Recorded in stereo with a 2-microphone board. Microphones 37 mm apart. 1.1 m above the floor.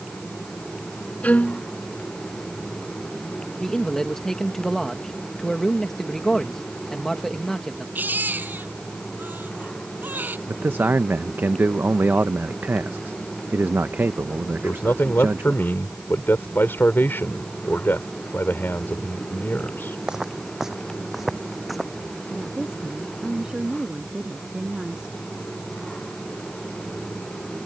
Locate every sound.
1.2 s a violin: 40° left (ahead or behind)
3.6 s a man speaking: 15° left (ahead or behind)
8.0 s a baby crying: 55° right (ahead or behind)
10.5 s a man speaking: 70° right (ahead or behind)
14.6 s a man speaking: 80° left
20.1 s footsteps: 20° right (ahead or behind); by 21.9 s 5° left (ahead or behind)
22.3 s a woman speaking: 20° right (ahead or behind)